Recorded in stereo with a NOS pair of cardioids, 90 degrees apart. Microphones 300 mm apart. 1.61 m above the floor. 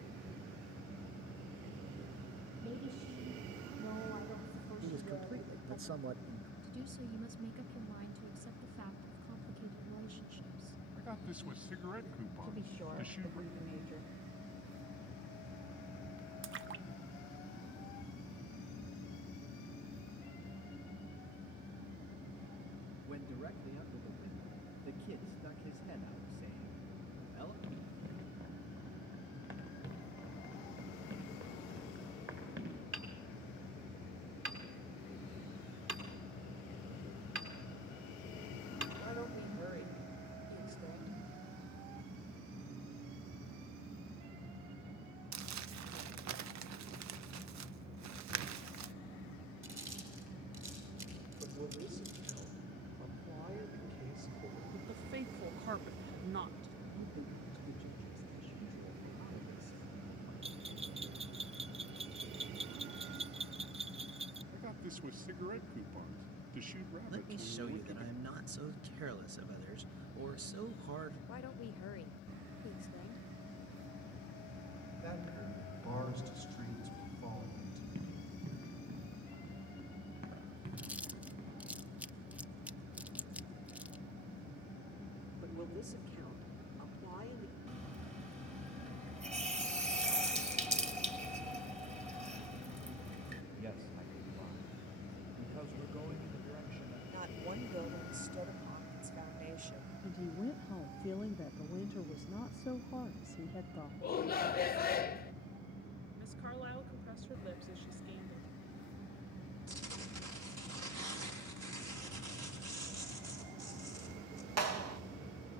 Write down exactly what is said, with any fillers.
Maybe she... No, I don't suppose she will. It is completely, but somewhat ignorant. To do so, you must make up your mind to accept the fact of complicated relationships. I got this with cigarette coupons. To be sure, the shoe the major. When directly under the window, the kid stuck his head out, saying, "Hello." Why don't we hurry? Instead. But will this help? Apply the case forward with the faithful carpet, not open to the judges as usual prerogatives. I got this with cigarette coupons to shoot rabbits. Let me show you that I am not so careless of others or so hard. Why don't we hurry? He exclaimed. That curve, bars to streets will fall into. Will this account apply in the... Yes, I can apply. Because we're going in the direction of... Not one building stood upon its foundation. And he went home feeling that the winter was not so hard as he had thought. Miss Carlyle compressed her lips as she scanned it.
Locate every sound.
2.6 s a woman speaking: 65° right, 4.5 m
4.8 s a man speaking: 45° right, 0.9 m
6.6 s a woman speaking: 55° right, 2.0 m
10.9 s a man speaking: 5° right, 1.5 m
12.4 s a woman speaking: 30° right, 2.5 m
16.4 s a splash: 40° right, 0.5 m
23.1 s a man speaking: 55° right, 2 m
27.6 s running footsteps: 40° right, 8.5 m
32.9 s hammering: 40° right, 5.5 m
39.0 s a woman speaking: 60° right, 7 m
45.3 s crumpling: 65° right, 0.6 m
49.6 s chewing: 40° right, 9 m
51.4 s a man speaking: 45° right, 6 m
54.7 s a woman speaking: 40° right, 0.7 m
56.8 s a woman speaking: 55° right, 3 m
60.4 s a bell: 20° right, 0.5 m
64.5 s a man speaking: 25° right, 1.1 m
67.1 s a man speaking: 50° right, 1.3 m
71.3 s a woman speaking: 55° left, 0.7 m
74.9 s a man speaking: 65° right, 9 m
78.0 s running footsteps: 30° right, 9 m
80.8 s chewing: 5° right, 0.7 m
85.4 s a man speaking: 50° right, 4 m
87.7 s a running tap: 25° right, 2.5 m
93.5 s a man speaking: 30° right, 3.5 m
97.1 s a woman speaking: 25° right, 0.8 m
100.0 s a woman speaking: 10° left, 0.6 m
104.0 s a shout: 30° left, 0.8 m
106.2 s a woman speaking: 40° right, 2 m
109.7 s tearing paper: 55° right, 5.5 m
114.6 s a clap: 60° right, 1.6 m